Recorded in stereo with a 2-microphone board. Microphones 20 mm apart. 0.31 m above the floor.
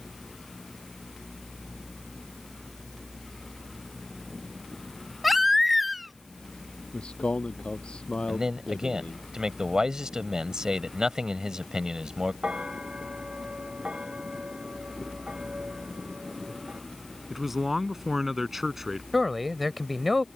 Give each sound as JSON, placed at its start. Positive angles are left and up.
{"t": 5.2, "sound": "a baby crying", "side_deg": -5}
{"t": 6.9, "sound": "a man speaking", "side_deg": 60}
{"t": 8.3, "sound": "a man speaking", "side_deg": -35}
{"t": 12.4, "sound": "a bell", "side_deg": -70}
{"t": 17.3, "sound": "a man speaking", "side_deg": -15}
{"t": 19.1, "sound": "a man speaking", "side_deg": -5}